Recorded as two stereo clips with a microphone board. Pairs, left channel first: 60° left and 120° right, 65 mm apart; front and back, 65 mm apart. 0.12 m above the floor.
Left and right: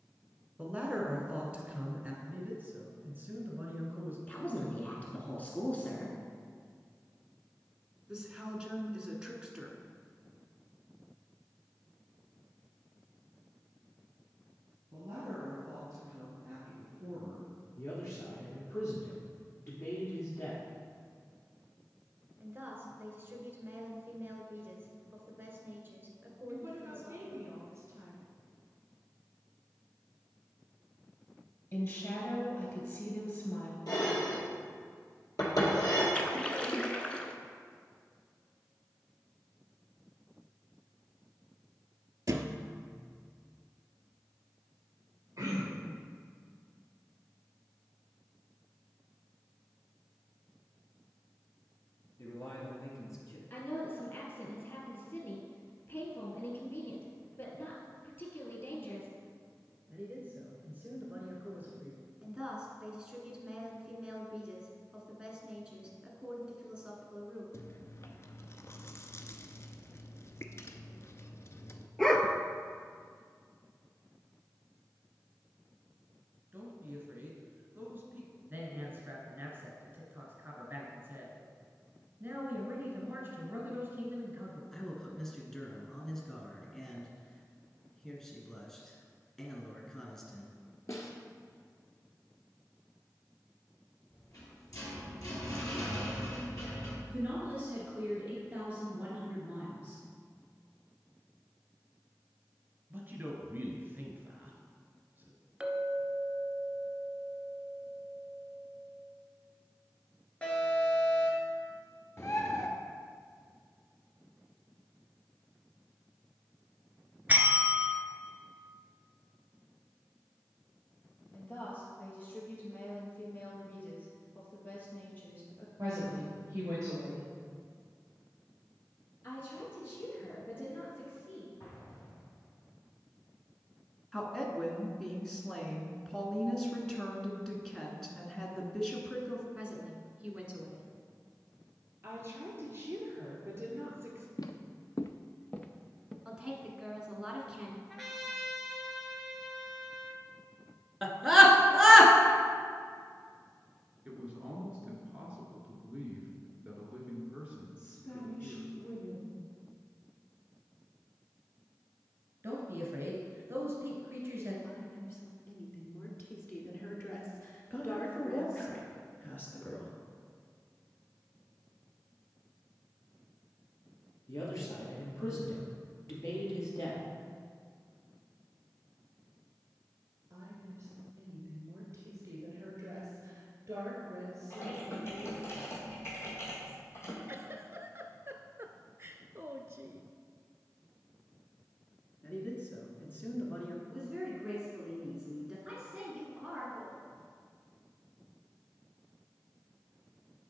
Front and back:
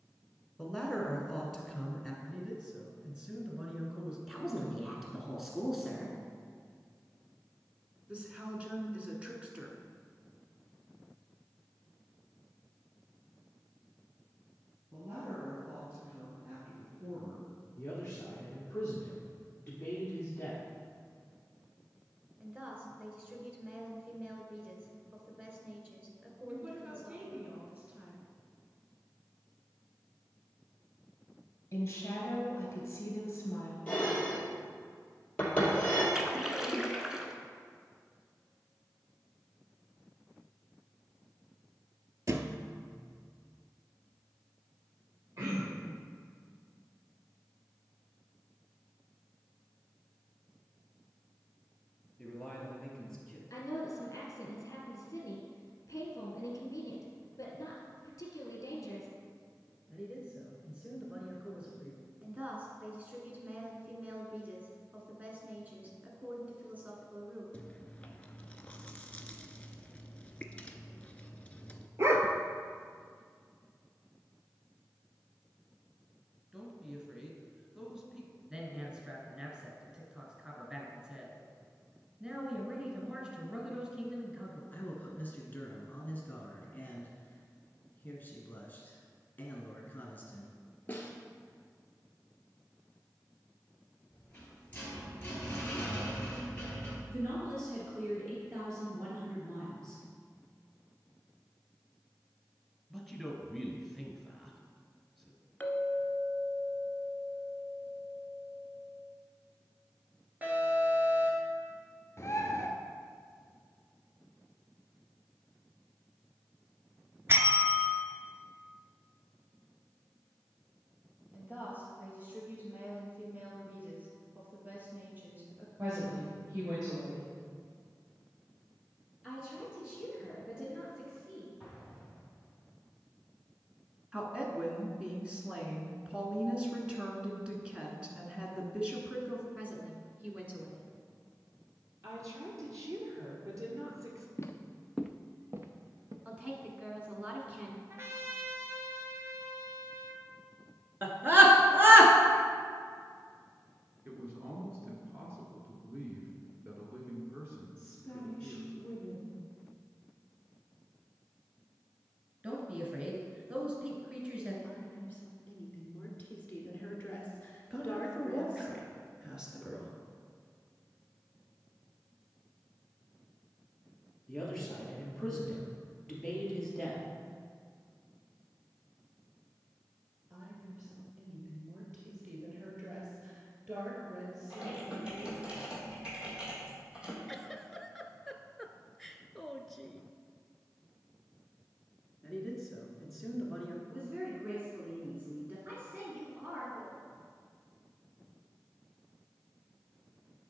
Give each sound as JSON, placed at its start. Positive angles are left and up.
{"t": 0.6, "sound": "a man speaking", "azimuth_deg": -100, "distance_m": 1.1}
{"t": 2.2, "sound": "a man speaking", "azimuth_deg": -130, "distance_m": 1.7}
{"t": 4.3, "sound": "a woman speaking", "azimuth_deg": 95, "distance_m": 1.3}
{"t": 8.1, "sound": "a woman speaking", "azimuth_deg": -175, "distance_m": 1.1}
{"t": 14.9, "sound": "a man speaking", "azimuth_deg": -140, "distance_m": 2.5}
{"t": 17.8, "sound": "a man speaking", "azimuth_deg": 60, "distance_m": 1.8}
{"t": 22.4, "sound": "a woman speaking", "azimuth_deg": -140, "distance_m": 1.4}
{"t": 26.5, "sound": "a woman speaking", "azimuth_deg": -130, "distance_m": 2.0}
{"t": 31.7, "sound": "a woman speaking", "azimuth_deg": 30, "distance_m": 2.5}
{"t": 33.9, "sound": "dishes clattering", "azimuth_deg": 65, "distance_m": 2.5}
{"t": 36.1, "sound": "a splash", "azimuth_deg": 110, "distance_m": 0.8}
{"t": 42.3, "sound": "a thud", "azimuth_deg": -145, "distance_m": 0.6}
{"t": 45.4, "sound": "throat clearing", "azimuth_deg": -155, "distance_m": 2.5}
{"t": 52.2, "sound": "a man speaking", "azimuth_deg": 80, "distance_m": 2.0}
{"t": 53.5, "sound": "a woman speaking", "azimuth_deg": 20, "distance_m": 2.0}
{"t": 59.9, "sound": "a man speaking", "azimuth_deg": -130, "distance_m": 1.2}
{"t": 62.2, "sound": "a woman speaking", "azimuth_deg": 180, "distance_m": 1.3}
{"t": 67.5, "sound": "chewing", "azimuth_deg": 60, "distance_m": 0.5}
{"t": 72.0, "sound": "a dog barking", "azimuth_deg": 145, "distance_m": 0.7}
{"t": 76.5, "sound": "a woman speaking", "azimuth_deg": -115, "distance_m": 1.4}
{"t": 78.5, "sound": "a man speaking", "azimuth_deg": -115, "distance_m": 1.4}
{"t": 84.7, "sound": "a man speaking", "azimuth_deg": -15, "distance_m": 1.3}
{"t": 90.9, "sound": "a snare drum", "azimuth_deg": 55, "distance_m": 1.3}
{"t": 94.1, "sound": "a rattle", "azimuth_deg": 65, "distance_m": 3.0}
{"t": 97.1, "sound": "a woman speaking", "azimuth_deg": 180, "distance_m": 2.5}
{"t": 102.9, "sound": "a man speaking", "azimuth_deg": -105, "distance_m": 1.2}
{"t": 105.6, "sound": "a clink", "azimuth_deg": -55, "distance_m": 0.8}
{"t": 110.4, "sound": "an alarm", "azimuth_deg": 125, "distance_m": 1.5}
{"t": 112.2, "sound": "a bird", "azimuth_deg": 30, "distance_m": 1.0}
{"t": 117.3, "sound": "a bell", "azimuth_deg": -170, "distance_m": 0.9}
{"t": 121.3, "sound": "a woman speaking", "azimuth_deg": 120, "distance_m": 2.5}
{"t": 125.8, "sound": "a woman speaking", "azimuth_deg": -155, "distance_m": 3.0}
{"t": 129.2, "sound": "a woman speaking", "azimuth_deg": 105, "distance_m": 2.5}
{"t": 131.6, "sound": "an explosion", "azimuth_deg": 95, "distance_m": 2.0}
{"t": 134.1, "sound": "a woman speaking", "azimuth_deg": 135, "distance_m": 1.2}
{"t": 139.6, "sound": "a woman speaking", "azimuth_deg": -165, "distance_m": 1.3}
{"t": 142.0, "sound": "a woman speaking", "azimuth_deg": -165, "distance_m": 1.8}
{"t": 144.4, "sound": "footsteps", "azimuth_deg": 50, "distance_m": 0.7}
{"t": 146.2, "sound": "a woman speaking", "azimuth_deg": 175, "distance_m": 1.2}
{"t": 147.9, "sound": "a trumpet", "azimuth_deg": 150, "distance_m": 1.0}
{"t": 151.0, "sound": "a scream", "azimuth_deg": 155, "distance_m": 1.4}
{"t": 154.1, "sound": "a man speaking", "azimuth_deg": -175, "distance_m": 1.8}
{"t": 157.8, "sound": "a woman speaking", "azimuth_deg": 65, "distance_m": 1.4}
{"t": 162.4, "sound": "a woman speaking", "azimuth_deg": -120, "distance_m": 1.4}
{"t": 164.6, "sound": "a woman speaking", "azimuth_deg": 55, "distance_m": 1.7}
{"t": 167.7, "sound": "a woman speaking", "azimuth_deg": 105, "distance_m": 1.9}
{"t": 174.3, "sound": "a man speaking", "azimuth_deg": 80, "distance_m": 2.0}
{"t": 180.3, "sound": "a woman speaking", "azimuth_deg": -145, "distance_m": 1.7}
{"t": 184.5, "sound": "typing on a keyboard", "azimuth_deg": 105, "distance_m": 1.8}
{"t": 187.3, "sound": "a giggle", "azimuth_deg": -90, "distance_m": 0.5}
{"t": 192.2, "sound": "a man speaking", "azimuth_deg": 85, "distance_m": 1.6}
{"t": 193.8, "sound": "a woman speaking", "azimuth_deg": 175, "distance_m": 1.5}
{"t": 195.7, "sound": "a woman speaking", "azimuth_deg": 170, "distance_m": 1.8}